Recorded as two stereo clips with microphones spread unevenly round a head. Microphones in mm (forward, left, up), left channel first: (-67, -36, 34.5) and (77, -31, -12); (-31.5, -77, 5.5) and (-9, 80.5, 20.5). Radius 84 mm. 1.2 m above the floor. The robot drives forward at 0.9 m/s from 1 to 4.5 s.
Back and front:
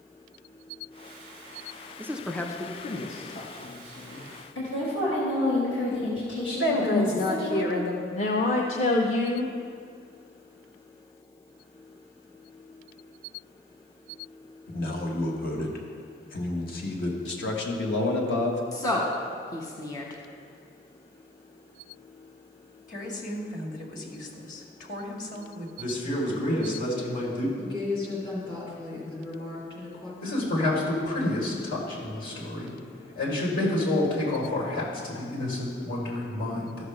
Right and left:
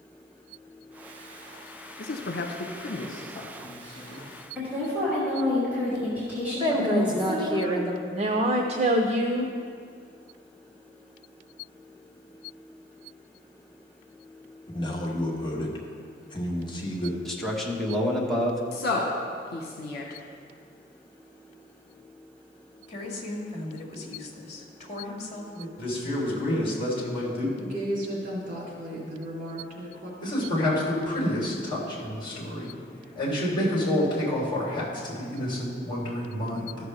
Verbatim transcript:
This is perhaps for the prettiest touch. And therefore I will incur the imputation. Bengren's not here in the... Now I tell you... Now you have heard it, and you will see the destruction below and above. So, he sneered. Kerosian found that it was useless, tore himself with... This fear was greatest, lest he might do. Gazed at them thoughtfully and remarked in a quiet... This is perhaps the prettiest touch in the story, and should make us all take off our hats to the innocent, wondering mind.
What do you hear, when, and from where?
2.0 s a man speaking: 65° right, 0.8 m; by 4.3 s 160° right, 1.9 m
4.5 s a woman speaking: 165° left, 2.5 m
6.6 s a woman speaking: 145° left, 1.4 m
8.1 s a woman speaking: 130° left, 0.6 m
14.7 s a man speaking: 160° right, 1.4 m
17.2 s a man speaking: 175° left, 1.4 m
18.7 s a woman speaking: 110° right, 1.1 m
22.9 s a woman speaking: 150° right, 2 m
25.8 s a man speaking: 150° right, 3 m
27.6 s a woman speaking: 115° left, 2.5 m
30.2 s a man speaking: 160° right, 3.5 m